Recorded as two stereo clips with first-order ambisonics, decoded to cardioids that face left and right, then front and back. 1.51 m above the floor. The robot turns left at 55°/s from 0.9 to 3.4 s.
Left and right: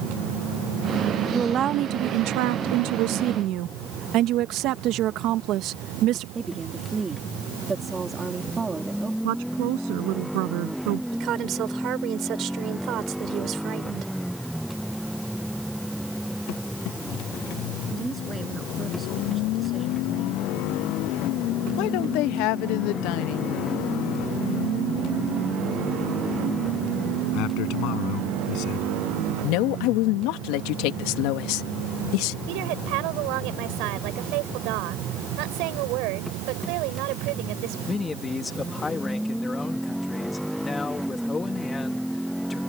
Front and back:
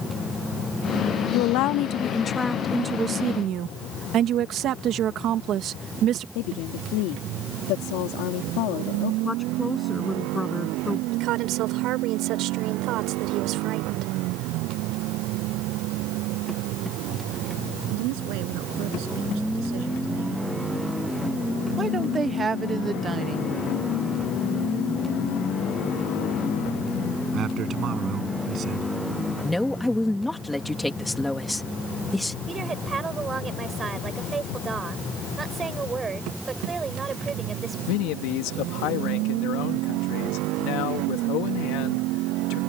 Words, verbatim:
You allow me to be entrapped into receiving you, and you accept as your accomplice, Mister They began to flee, but Saul's army followed and moved much closer, little brother. He caught himself harboring such strange thoughts that he was frightened. In this way, without further speech, the decision was made. Why don't they have it in the dining room? After tomorrow, I said. No, I will not let you take this, Lois. This... Peter had paddled along at my side like a faithful dog, not saying a word, but clearly not approving of this. Many of these of high rank in their own countries, now with hoe in hand,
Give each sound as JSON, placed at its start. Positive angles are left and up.
{"t": 1.3, "sound": "a woman speaking", "azimuth_deg": -15}
{"t": 6.3, "sound": "a woman speaking", "azimuth_deg": -15}
{"t": 9.2, "sound": "a woman speaking", "azimuth_deg": -85}
{"t": 11.1, "sound": "a woman speaking", "azimuth_deg": -140}
{"t": 17.9, "sound": "a woman speaking", "azimuth_deg": -170}
{"t": 21.8, "sound": "a woman speaking", "azimuth_deg": 110}
{"t": 27.3, "sound": "a man speaking", "azimuth_deg": 120}
{"t": 29.4, "sound": "a woman speaking", "azimuth_deg": 85}
{"t": 32.5, "sound": "a woman speaking", "azimuth_deg": -105}
{"t": 37.9, "sound": "a man speaking", "azimuth_deg": 15}